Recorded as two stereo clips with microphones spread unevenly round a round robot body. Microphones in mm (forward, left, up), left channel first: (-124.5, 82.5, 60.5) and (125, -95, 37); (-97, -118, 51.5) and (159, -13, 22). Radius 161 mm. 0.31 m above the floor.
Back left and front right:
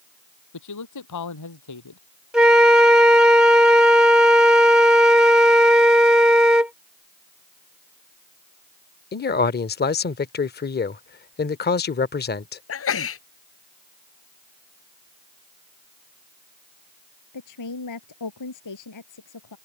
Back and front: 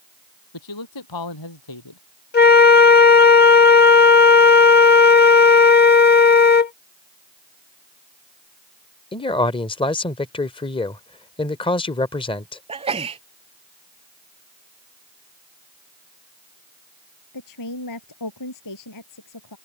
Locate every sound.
0.5 s a man speaking: 175° left
2.3 s a flute: 115° right
9.1 s a man speaking: 140° left
12.7 s a sneeze: 95° left
17.3 s a woman speaking: 170° left